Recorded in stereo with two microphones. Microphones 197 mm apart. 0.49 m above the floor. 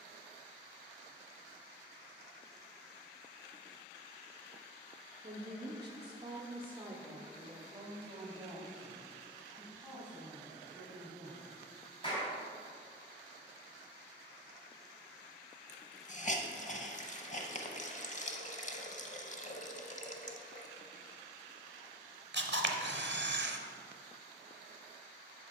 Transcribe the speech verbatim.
When they reached the spot on the sidewalk where they were going to go back, he paused a moment at looking down.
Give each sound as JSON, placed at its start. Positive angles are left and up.
{"t": 5.2, "sound": "a woman speaking", "side_deg": -30, "distance_m": 0.9}
{"t": 12.0, "sound": "a clap", "side_deg": 25, "distance_m": 3.0}
{"t": 15.7, "sound": "a hiss", "side_deg": 40, "distance_m": 0.7}
{"t": 22.3, "sound": "a camera shutter", "side_deg": -65, "distance_m": 0.7}